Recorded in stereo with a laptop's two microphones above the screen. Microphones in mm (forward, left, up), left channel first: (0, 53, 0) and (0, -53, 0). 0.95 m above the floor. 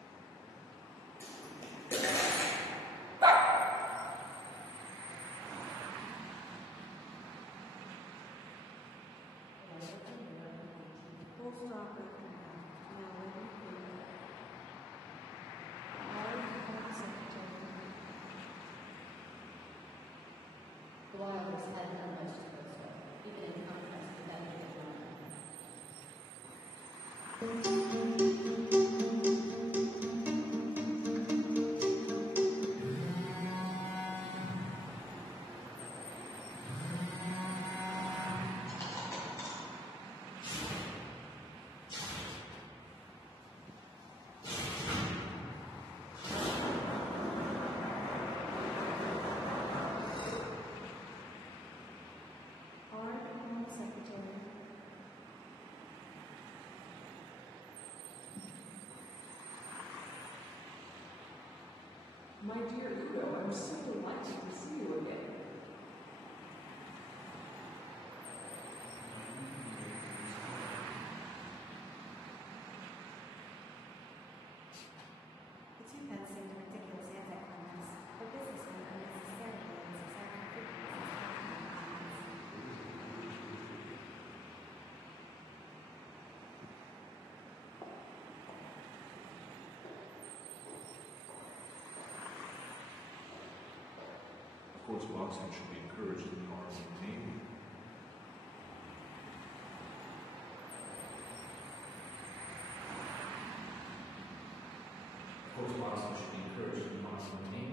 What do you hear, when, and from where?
1.2 s a pop: 25° left (ahead or behind), 1.4 m
3.2 s a dog barking: 40° right (ahead or behind), 0.6 m
9.6 s a woman speaking: 45° left (ahead or behind), 1.7 m
11.4 s a woman speaking: 20° left (ahead or behind), 0.7 m
16.1 s a woman speaking: 40° right (ahead or behind), 0.9 m
21.1 s a woman speaking: 40° right (ahead or behind), 1.9 m
27.4 s a guitar: 20° right (ahead or behind), 0.7 m
32.8 s a phone buzzing: 25° left (ahead or behind), 1.9 m
38.7 s a dropped coin: 30° left (ahead or behind), 2.5 m
40.4 s tearing paper: 55° left (ahead or behind), 2.5 m
46.3 s knocking: 65° left (ahead or behind), 1.5 m
49.9 s breathing: 50° left (ahead or behind), 0.8 m
52.9 s a woman speaking: 50° left (ahead or behind), 0.8 m
58.3 s a thud: 30° left (ahead or behind), 1.2 m
62.4 s a woman speaking: 60° left (ahead or behind), 1.6 m
69.0 s a man speaking: 40° left (ahead or behind), 2.5 m
75.8 s a woman speaking: 10° right (ahead or behind), 1.4 m
82.4 s a man speaking: 20° left (ahead or behind), 1.8 m
87.8 s footsteps: 35° left (ahead or behind), 1.5 m; by 94.6 s 70° left (ahead or behind), 4.5 m
94.7 s a man speaking: 10° right (ahead or behind), 1.1 m
98.6 s tapping: 5° right (ahead or behind), 1.3 m
105.4 s a man speaking: 55° left (ahead or behind), 2.5 m